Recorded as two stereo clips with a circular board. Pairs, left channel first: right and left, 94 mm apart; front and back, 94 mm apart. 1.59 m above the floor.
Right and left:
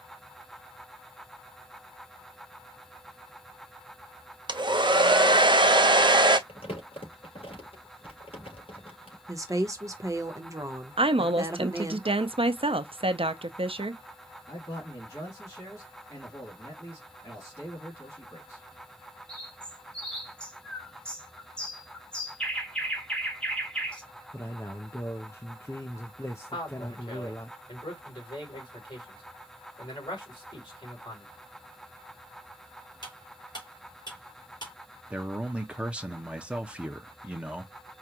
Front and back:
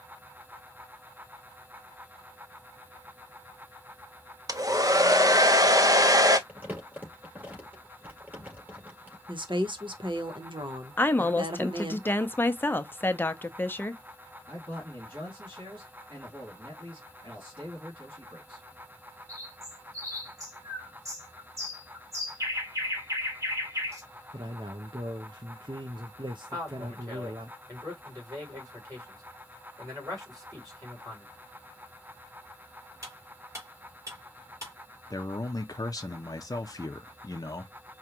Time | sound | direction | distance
4.5 | a hair dryer | 130° left | 0.6 m
6.5 | crumpling | 110° right | 3.5 m
9.3 | a woman speaking | 145° left | 0.8 m
11.0 | a woman speaking | 70° left | 0.6 m
14.5 | a man speaking | 150° right | 2 m
19.3 | a bird | 160° right | 1.4 m
24.3 | a man speaking | 150° right | 0.5 m
26.5 | a man speaking | 130° right | 3 m
33.0 | cutlery clinking | 125° right | 2 m
35.1 | a man speaking | 15° left | 0.5 m